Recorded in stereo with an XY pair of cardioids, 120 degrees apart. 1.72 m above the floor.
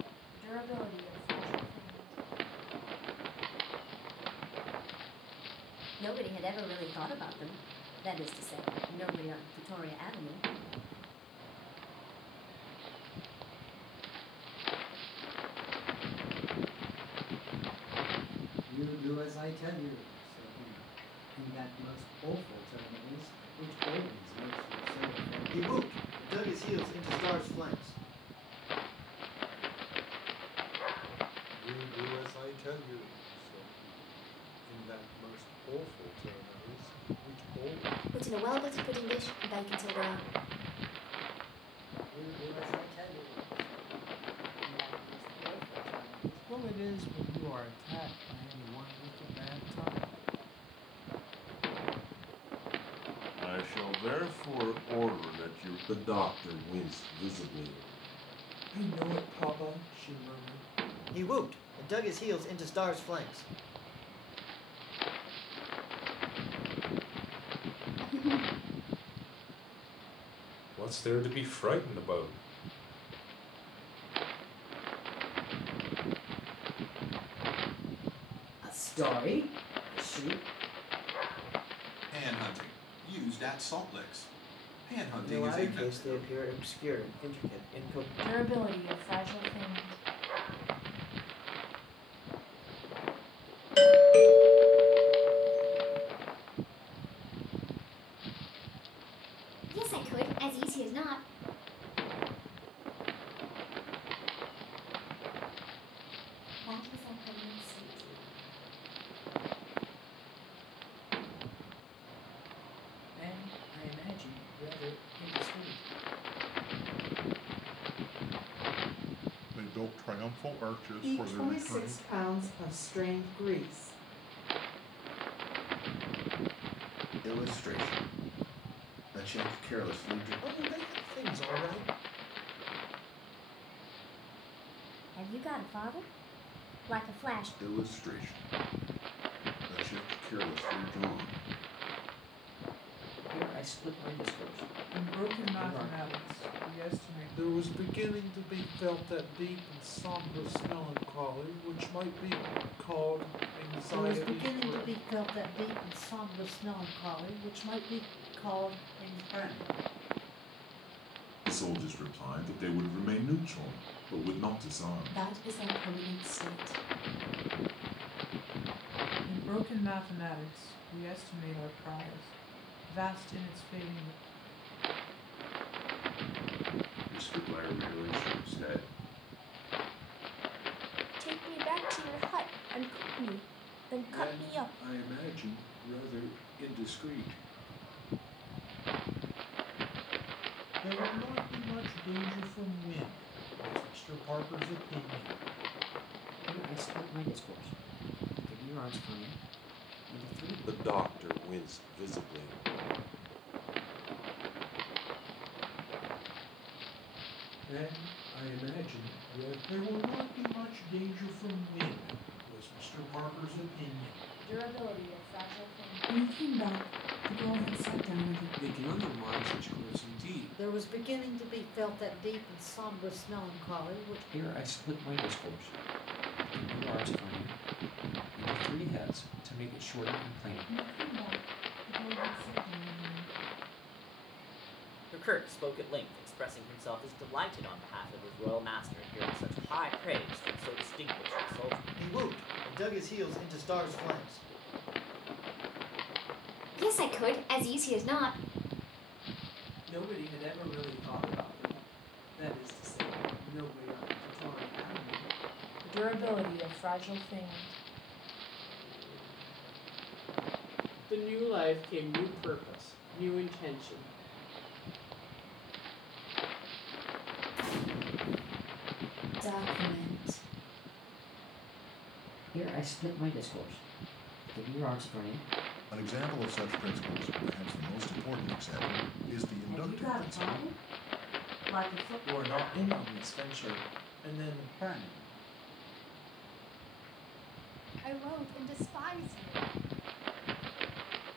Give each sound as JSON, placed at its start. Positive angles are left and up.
{"t": 0.3, "sound": "a woman speaking", "azimuth_deg": 60, "distance_m": 1.5}
{"t": 6.0, "sound": "a woman speaking", "azimuth_deg": 55, "distance_m": 1.1}
{"t": 18.7, "sound": "a man speaking", "azimuth_deg": 65, "distance_m": 3.0}
{"t": 25.5, "sound": "a man speaking", "azimuth_deg": 65, "distance_m": 2.5}
{"t": 31.6, "sound": "a man speaking", "azimuth_deg": 65, "distance_m": 0.9}
{"t": 38.1, "sound": "a woman speaking", "azimuth_deg": 60, "distance_m": 0.9}
{"t": 42.1, "sound": "a man speaking", "azimuth_deg": 70, "distance_m": 3.5}
{"t": 46.5, "sound": "a man speaking", "azimuth_deg": 25, "distance_m": 0.7}
{"t": 53.4, "sound": "a man speaking", "azimuth_deg": 25, "distance_m": 0.7}
{"t": 55.9, "sound": "a man speaking", "azimuth_deg": 45, "distance_m": 1.1}
{"t": 58.7, "sound": "a woman speaking", "azimuth_deg": 65, "distance_m": 3.0}
{"t": 61.1, "sound": "a man speaking", "azimuth_deg": 45, "distance_m": 0.6}
{"t": 68.0, "sound": "a giggle", "azimuth_deg": 55, "distance_m": 1.2}
{"t": 70.8, "sound": "a man speaking", "azimuth_deg": 55, "distance_m": 0.8}
{"t": 78.6, "sound": "a man speaking", "azimuth_deg": 50, "distance_m": 1.2}
{"t": 82.1, "sound": "a man speaking", "azimuth_deg": 65, "distance_m": 1.5}
{"t": 85.2, "sound": "a man speaking", "azimuth_deg": 70, "distance_m": 1.1}
{"t": 88.1, "sound": "a woman speaking", "azimuth_deg": 60, "distance_m": 1.4}
{"t": 93.8, "sound": "a doorbell", "azimuth_deg": 65, "distance_m": 1.0}
{"t": 99.7, "sound": "a woman speaking", "azimuth_deg": 65, "distance_m": 2.5}
{"t": 106.6, "sound": "a woman speaking", "azimuth_deg": 60, "distance_m": 1.5}
{"t": 113.1, "sound": "a man speaking", "azimuth_deg": 65, "distance_m": 1.9}
{"t": 119.5, "sound": "a man speaking", "azimuth_deg": -30, "distance_m": 0.5}
{"t": 121.0, "sound": "a woman speaking", "azimuth_deg": 65, "distance_m": 0.9}
{"t": 127.2, "sound": "a man speaking", "azimuth_deg": 60, "distance_m": 2.0}
{"t": 130.4, "sound": "a man speaking", "azimuth_deg": 55, "distance_m": 0.7}
{"t": 135.2, "sound": "a woman speaking", "azimuth_deg": -5, "distance_m": 0.5}
{"t": 137.6, "sound": "a man speaking", "azimuth_deg": 55, "distance_m": 1.7}
{"t": 143.3, "sound": "a man speaking", "azimuth_deg": 70, "distance_m": 1.6}
{"t": 144.9, "sound": "a woman speaking", "azimuth_deg": 65, "distance_m": 2.5}
{"t": 147.4, "sound": "a man speaking", "azimuth_deg": 55, "distance_m": 0.8}
{"t": 153.9, "sound": "a man speaking", "azimuth_deg": 60, "distance_m": 1.4}
{"t": 159.3, "sound": "a man speaking", "azimuth_deg": 70, "distance_m": 2.0}
{"t": 161.4, "sound": "a man speaking", "azimuth_deg": 55, "distance_m": 1.4}
{"t": 165.1, "sound": "a woman speaking", "azimuth_deg": 65, "distance_m": 1.7}
{"t": 169.3, "sound": "a woman speaking", "azimuth_deg": 55, "distance_m": 1.2}
{"t": 177.1, "sound": "a man speaking", "azimuth_deg": 55, "distance_m": 1.8}
{"t": 181.2, "sound": "a woman speaking", "azimuth_deg": -35, "distance_m": 0.6}
{"t": 184.1, "sound": "a man speaking", "azimuth_deg": 65, "distance_m": 2.5}
{"t": 190.8, "sound": "a man speaking", "azimuth_deg": 30, "distance_m": 0.6}
{"t": 196.5, "sound": "a man speaking", "azimuth_deg": 45, "distance_m": 1.1}
{"t": 200.7, "sound": "a man speaking", "azimuth_deg": 40, "distance_m": 0.6}
{"t": 207.7, "sound": "a man speaking", "azimuth_deg": 70, "distance_m": 0.7}
{"t": 209.7, "sound": "a man speaking", "azimuth_deg": 70, "distance_m": 1.9}
{"t": 214.4, "sound": "a woman speaking", "azimuth_deg": 60, "distance_m": 2.5}
{"t": 216.1, "sound": "a woman speaking", "azimuth_deg": 60, "distance_m": 1.8}
{"t": 218.6, "sound": "a man speaking", "azimuth_deg": 50, "distance_m": 1.1}
{"t": 220.6, "sound": "a man speaking", "azimuth_deg": 60, "distance_m": 0.9}
{"t": 224.3, "sound": "a man speaking", "azimuth_deg": 55, "distance_m": 1.1}
{"t": 230.7, "sound": "a woman speaking", "azimuth_deg": 60, "distance_m": 1.5}
{"t": 235.1, "sound": "a man speaking", "azimuth_deg": 40, "distance_m": 0.6}
{"t": 242.0, "sound": "a man speaking", "azimuth_deg": 70, "distance_m": 1.3}
{"t": 246.8, "sound": "a woman speaking", "azimuth_deg": 60, "distance_m": 0.9}
{"t": 249.9, "sound": "a woman speaking", "azimuth_deg": 70, "distance_m": 2.5}
{"t": 255.8, "sound": "a woman speaking", "azimuth_deg": 50, "distance_m": 1.0}
{"t": 261.0, "sound": "a woman speaking", "azimuth_deg": 65, "distance_m": 0.6}
{"t": 267.5, "sound": "a gunshot", "azimuth_deg": 65, "distance_m": 1.7}
{"t": 269.4, "sound": "a woman speaking", "azimuth_deg": 70, "distance_m": 1.7}
{"t": 272.5, "sound": "a man speaking", "azimuth_deg": 55, "distance_m": 1.2}
{"t": 275.9, "sound": "a man speaking", "azimuth_deg": 40, "distance_m": 0.7}
{"t": 279.7, "sound": "a woman speaking", "azimuth_deg": 60, "distance_m": 1.6}
{"t": 282.2, "sound": "a woman speaking", "azimuth_deg": 60, "distance_m": 1.9}
{"t": 284.8, "sound": "a man speaking", "azimuth_deg": 20, "distance_m": 0.6}
{"t": 288.0, "sound": "a woman speaking", "azimuth_deg": -65, "distance_m": 0.7}